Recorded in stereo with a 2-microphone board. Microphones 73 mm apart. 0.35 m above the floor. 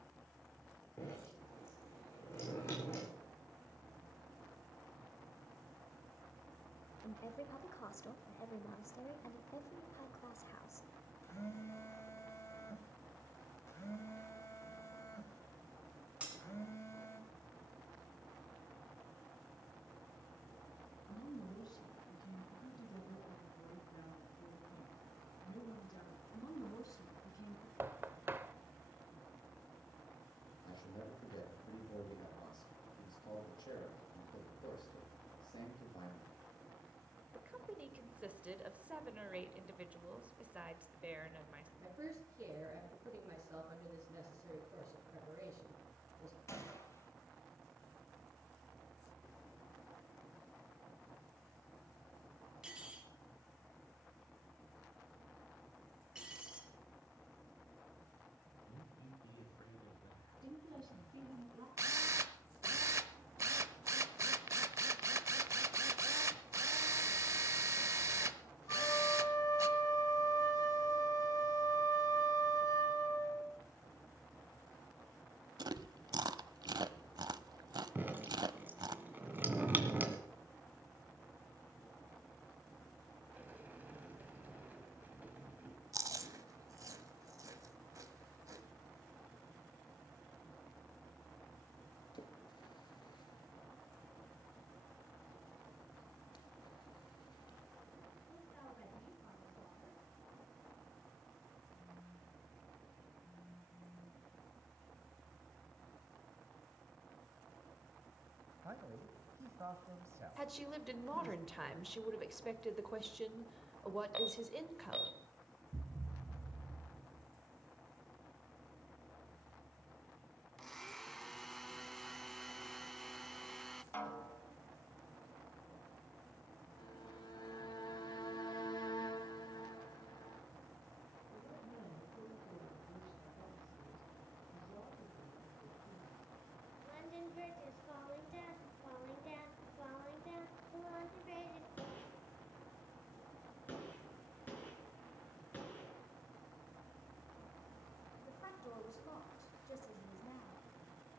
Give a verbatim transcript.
In every public hostel, in every monastery, and in every high-class house. On militia, became president of a great realm European. Among militia, became. I shall never forget a pretty boy we had once. He was called the cherub and played the chorister, sang through violin. The company consisted of seven or eight individuals, besides the Baron and myself. My first care, after putting myself under this necessary course of preparation, was Finally, he thought for himself. Had she lived in modern times, she would have expected the question, what is his income? London Bridge is falling down, falling down, falling down. The London Bridge is falling. The front door was locked, just as it is now.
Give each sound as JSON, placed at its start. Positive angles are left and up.
{"t": 1.0, "sound": "dripping", "side_deg": 35, "distance_m": 9.5}
{"t": 7.0, "sound": "a woman speaking", "side_deg": 40, "distance_m": 1.1}
{"t": 11.2, "sound": "a phone buzzing", "side_deg": 40, "distance_m": 2.0}
{"t": 16.2, "sound": "breaking glass", "side_deg": -20, "distance_m": 3.5}
{"t": 21.1, "sound": "a woman speaking", "side_deg": 70, "distance_m": 5.0}
{"t": 26.3, "sound": "a woman speaking", "side_deg": 50, "distance_m": 4.0}
{"t": 27.8, "sound": "knocking", "side_deg": -30, "distance_m": 0.6}
{"t": 30.6, "sound": "a man speaking", "side_deg": 80, "distance_m": 7.0}
{"t": 37.3, "sound": "a woman speaking", "side_deg": -20, "distance_m": 1.3}
{"t": 41.8, "sound": "a woman speaking", "side_deg": -45, "distance_m": 5.0}
{"t": 46.5, "sound": "a gunshot", "side_deg": 40, "distance_m": 3.0}
{"t": 52.6, "sound": "cutlery clinking", "side_deg": -10, "distance_m": 4.5}
{"t": 58.7, "sound": "a man speaking", "side_deg": 65, "distance_m": 4.0}
{"t": 60.4, "sound": "a woman speaking", "side_deg": -65, "distance_m": 4.0}
{"t": 61.8, "sound": "a drill", "side_deg": -40, "distance_m": 0.9}
{"t": 68.7, "sound": "a flute", "side_deg": 55, "distance_m": 3.5}
{"t": 75.6, "sound": "chewing", "side_deg": -70, "distance_m": 0.6}
{"t": 78.0, "sound": "dripping", "side_deg": -25, "distance_m": 2.0}
{"t": 83.4, "sound": "a sliding door", "side_deg": -25, "distance_m": 1.9}
{"t": 85.9, "sound": "chewing", "side_deg": -50, "distance_m": 1.2}
{"t": 92.1, "sound": "a splash", "side_deg": 80, "distance_m": 2.0}
{"t": 98.3, "sound": "a woman speaking", "side_deg": 25, "distance_m": 6.0}
{"t": 101.7, "sound": "a phone buzzing", "side_deg": 45, "distance_m": 8.0}
{"t": 108.6, "sound": "a man speaking", "side_deg": -40, "distance_m": 1.7}
{"t": 110.4, "sound": "a woman speaking", "side_deg": 0, "distance_m": 1.3}
{"t": 114.1, "sound": "an alarm", "side_deg": -15, "distance_m": 1.7}
{"t": 115.7, "sound": "a thud", "side_deg": -35, "distance_m": 1.7}
{"t": 120.6, "sound": "a blender", "side_deg": 5, "distance_m": 0.5}
{"t": 123.9, "sound": "a snare drum", "side_deg": 25, "distance_m": 1.9}
{"t": 126.8, "sound": "a violin", "side_deg": 80, "distance_m": 0.5}
{"t": 131.3, "sound": "a woman speaking", "side_deg": 75, "distance_m": 8.5}
{"t": 136.8, "sound": "singing", "side_deg": 5, "distance_m": 2.0}
{"t": 141.8, "sound": "a gunshot", "side_deg": 25, "distance_m": 4.0}
{"t": 148.3, "sound": "a woman speaking", "side_deg": 45, "distance_m": 1.8}